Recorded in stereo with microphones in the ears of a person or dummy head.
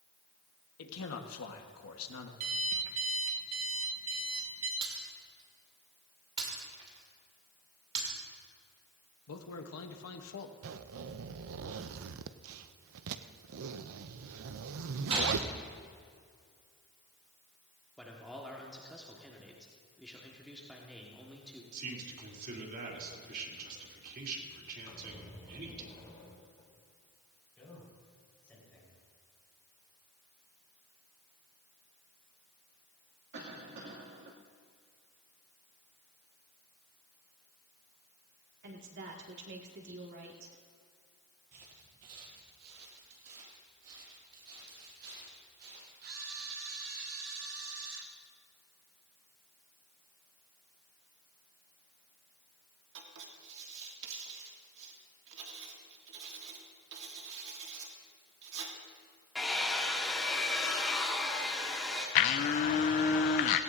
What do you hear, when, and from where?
0.8 s a man speaking: 80° left, 1.3 m
2.4 s an alarm clock: 40° right (ahead or behind), 1.2 m
4.8 s breaking glass: 30° right (ahead or behind), 2 m
9.3 s a man speaking: 85° left, 1.0 m
10.6 s a zipper: 70° right (ahead or behind), 0.5 m
15.1 s a gunshot: 25° right (ahead or behind), 1.5 m
18.0 s a man speaking: centre (ahead or behind), 1.4 m
21.7 s a man speaking: 50° right (ahead or behind), 3 m
24.9 s a squeak: 20° left (ahead or behind), 4 m
27.6 s a man speaking: 10° left (ahead or behind), 4 m
33.3 s a cough: 55° right (ahead or behind), 2 m
38.6 s a woman speaking: 55° right (ahead or behind), 1.9 m
41.5 s footsteps: 25° right (ahead or behind), 1.6 m; by 45.9 s 60° right (ahead or behind), 7.5 m
46.0 s a camera shutter: 40° right (ahead or behind), 1.1 m
53.0 s writing: 65° right (ahead or behind), 2.0 m
59.4 s a hair dryer: 5° left (ahead or behind), 1.0 m
62.1 s a blender: 35° left (ahead or behind), 0.6 m